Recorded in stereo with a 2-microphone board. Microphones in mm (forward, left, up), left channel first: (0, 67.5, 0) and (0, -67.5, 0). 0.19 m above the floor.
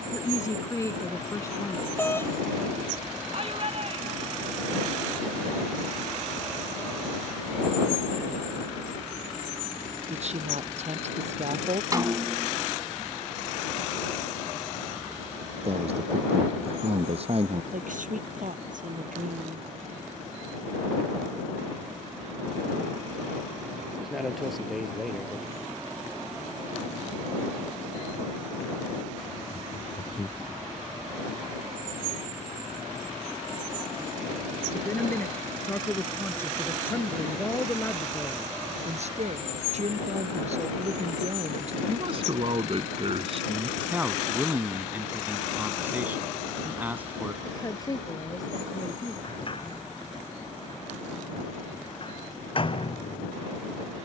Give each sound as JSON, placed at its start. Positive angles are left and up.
{"t": 0.1, "sound": "a woman speaking", "side_deg": 25}
{"t": 2.0, "sound": "a doorbell", "side_deg": 15}
{"t": 3.3, "sound": "a shout", "side_deg": -45}
{"t": 10.1, "sound": "a woman speaking", "side_deg": -55}
{"t": 11.9, "sound": "a snare drum", "side_deg": -25}
{"t": 15.7, "sound": "a man speaking", "side_deg": -50}
{"t": 17.7, "sound": "a woman speaking", "side_deg": -70}
{"t": 23.9, "sound": "a man speaking", "side_deg": 0}
{"t": 29.5, "sound": "laughter", "side_deg": 30}
{"t": 34.7, "sound": "a man speaking", "side_deg": 15}
{"t": 38.9, "sound": "a woman speaking", "side_deg": -55}
{"t": 41.9, "sound": "a man speaking", "side_deg": -45}
{"t": 43.8, "sound": "a man speaking", "side_deg": -15}
{"t": 47.5, "sound": "a woman speaking", "side_deg": 30}
{"t": 49.2, "sound": "a sliding door", "side_deg": 40}